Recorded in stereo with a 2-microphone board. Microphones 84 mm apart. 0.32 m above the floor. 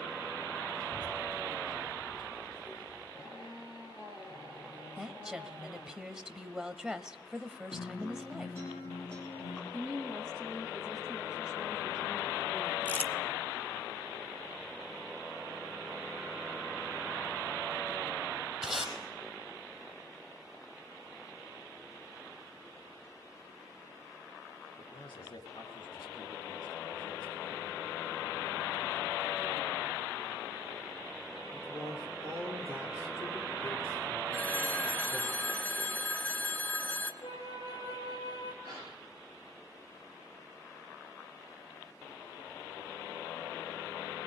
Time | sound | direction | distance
0.8 | a child speaking | 60° left (ahead or behind) | 4.5 m
3.1 | a squeak | 60° left (ahead or behind) | 3 m
5.0 | a woman speaking | 5° right (ahead or behind) | 1.2 m
7.7 | a guitar | 25° left (ahead or behind) | 7 m
9.7 | a woman speaking | 5° left (ahead or behind) | 2 m
12.8 | crumpling | 15° left (ahead or behind) | 0.8 m
18.6 | tape being pulled | 5° right (ahead or behind) | 3.5 m
24.8 | a man speaking | 75° left (ahead or behind) | 4 m
31.5 | a man speaking | 40° left (ahead or behind) | 6 m
34.3 | a phone ringing | 20° left (ahead or behind) | 1.1 m
37.2 | a flute | 55° left (ahead or behind) | 2.5 m
38.6 | a gasp | 90° left | 5 m